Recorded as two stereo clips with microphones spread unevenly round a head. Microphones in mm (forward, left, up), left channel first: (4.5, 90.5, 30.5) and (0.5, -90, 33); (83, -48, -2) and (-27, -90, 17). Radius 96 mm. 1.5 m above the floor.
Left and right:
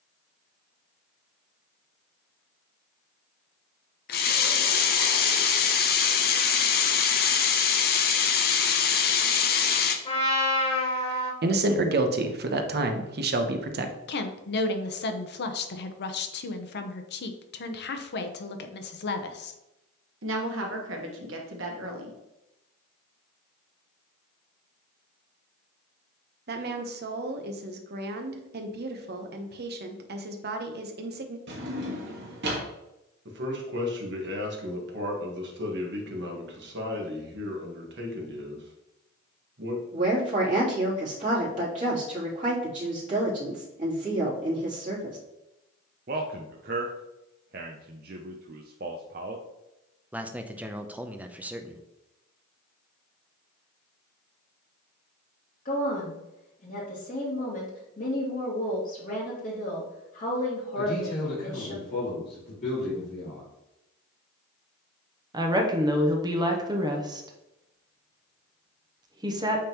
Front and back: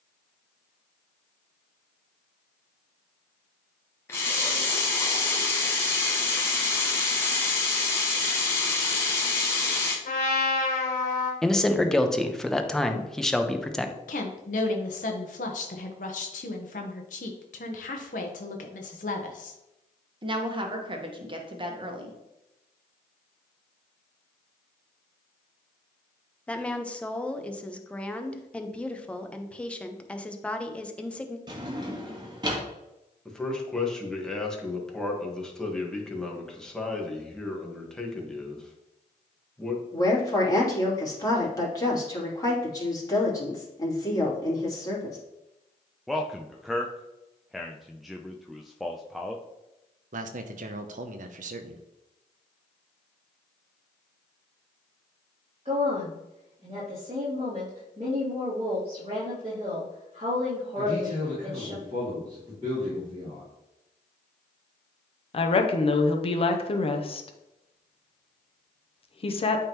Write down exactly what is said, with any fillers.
Innocent or guilty, for that time he shall be protected. Kemp, noting the sudden flush that had rushed to and from her cheek, turned halfway to look at Missus Levice. Now we'll have our cribbage and get to bed early. That man's soul is as grand and beautiful and patient as his body is insignificant. The first question to be asked in the part of the study of economic society here undertaken is, what Wherefore Antiochus thought it but just to requite the Jews' diligence and zeal in his service. Welcome, Kirk, Harrington gibbered through his false pout. Last night the general told me that for certain. Go on. And at the same moment many more wolves ran up the hill, howling horribly. A detailed account sho- follows of the building of the ark. I reckon, though, he'll be like the rest. He sat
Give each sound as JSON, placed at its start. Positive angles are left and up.
{"t": 4.1, "sound": "a running tap", "azimuth_deg": 100, "distance_m": 0.6}
{"t": 10.1, "sound": "a trumpet", "azimuth_deg": 25, "distance_m": 1.5}
{"t": 11.4, "sound": "a man speaking", "azimuth_deg": -60, "distance_m": 0.9}
{"t": 14.1, "sound": "a woman speaking", "azimuth_deg": 55, "distance_m": 0.8}
{"t": 20.2, "sound": "a woman speaking", "azimuth_deg": -115, "distance_m": 1.3}
{"t": 26.5, "sound": "a woman speaking", "azimuth_deg": -60, "distance_m": 0.9}
{"t": 31.5, "sound": "a drawer", "azimuth_deg": -115, "distance_m": 1.4}
{"t": 33.2, "sound": "a man speaking", "azimuth_deg": -65, "distance_m": 1.5}
{"t": 39.9, "sound": "a woman speaking", "azimuth_deg": -40, "distance_m": 3.0}
{"t": 46.1, "sound": "a man speaking", "azimuth_deg": -80, "distance_m": 0.5}
{"t": 50.1, "sound": "a man speaking", "azimuth_deg": -175, "distance_m": 0.6}
{"t": 55.6, "sound": "a woman speaking", "azimuth_deg": 140, "distance_m": 2.5}
{"t": 60.8, "sound": "a man speaking", "azimuth_deg": 130, "distance_m": 2.5}
{"t": 65.3, "sound": "a woman speaking", "azimuth_deg": -20, "distance_m": 0.8}